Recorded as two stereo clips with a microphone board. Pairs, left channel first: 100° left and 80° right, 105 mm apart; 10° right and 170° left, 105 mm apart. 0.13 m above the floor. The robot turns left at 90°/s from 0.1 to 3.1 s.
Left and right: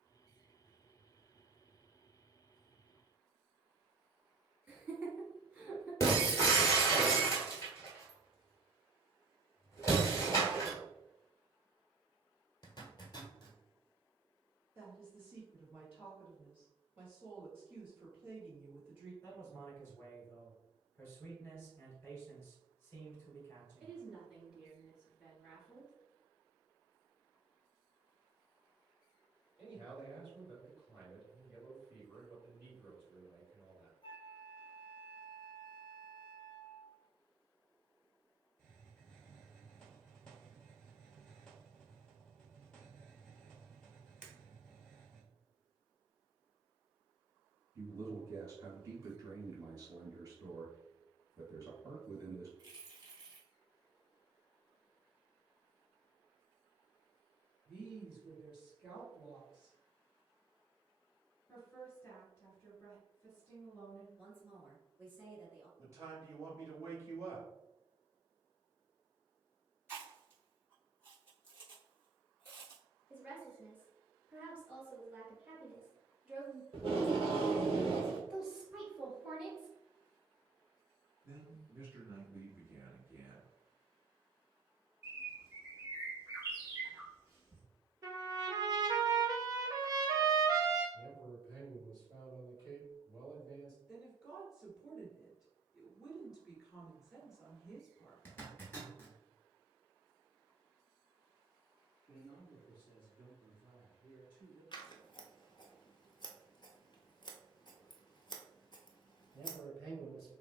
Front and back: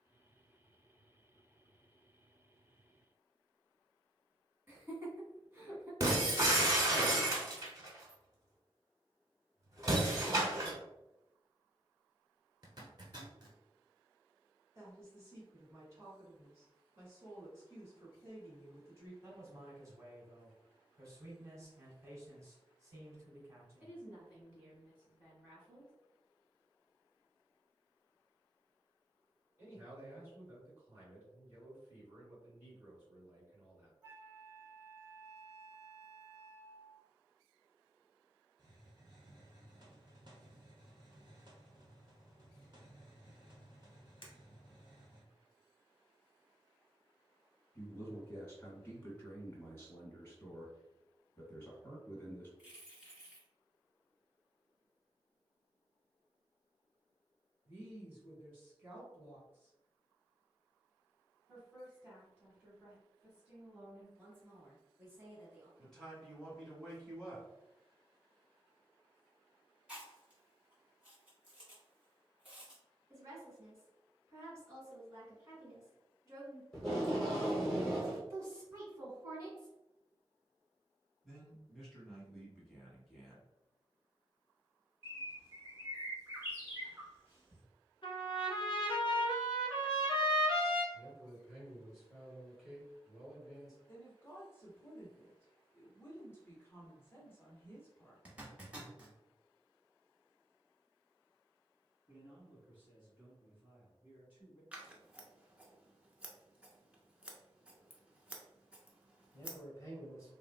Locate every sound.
4.7 s laughter: 140° right, 1.4 m
6.0 s breaking glass: 140° left, 0.9 m
12.6 s a zipper: 130° left, 0.8 m
14.8 s a woman speaking: 145° right, 1.6 m
19.2 s a man speaking: 145° left, 1.2 m
23.8 s a woman speaking: 150° right, 1.7 m
29.6 s a man speaking: 140° right, 1.9 m
34.0 s a flute: 110° left, 1.1 m
38.6 s a hiss: straight behind, 1.0 m
44.2 s breaking glass: 5° right, 0.9 m
47.8 s a man speaking: 65° right, 1.4 m
52.6 s keys jangling: 115° right, 1.4 m
57.6 s a woman speaking: 150° right, 1.8 m
61.5 s a woman speaking: 115° left, 1.7 m
64.2 s a woman speaking: 140° right, 1.6 m
65.8 s a man speaking: 95° right, 1.6 m
69.9 s chewing: 125° right, 1.4 m
73.1 s a woman speaking: 145° right, 1.5 m
76.7 s tape being pulled: 95° right, 1.4 m
78.3 s a woman speaking: 160° right, 1.3 m
81.2 s a man speaking: 95° right, 1.1 m
85.0 s a bird: 130° right, 1.2 m
88.0 s a trumpet: 35° right, 0.8 m
90.9 s a man speaking: 100° right, 2.0 m
93.9 s a woman speaking: 5° right, 1.1 m
98.2 s a zipper: 115° left, 0.9 m
102.1 s a man speaking: 140° right, 1.5 m
104.7 s scissors: 95° left, 0.6 m
109.3 s a man speaking: 15° left, 1.2 m